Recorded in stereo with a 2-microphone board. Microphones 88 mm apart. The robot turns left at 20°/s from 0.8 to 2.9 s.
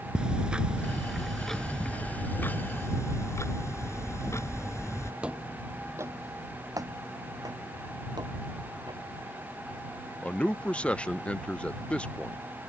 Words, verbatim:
A new procession enters at this point.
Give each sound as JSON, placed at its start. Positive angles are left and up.
{"t": 0.1, "sound": "ticking", "azimuth_deg": -170}
{"t": 5.2, "sound": "footsteps", "side_deg": -10}
{"t": 10.2, "sound": "a man speaking", "side_deg": 15}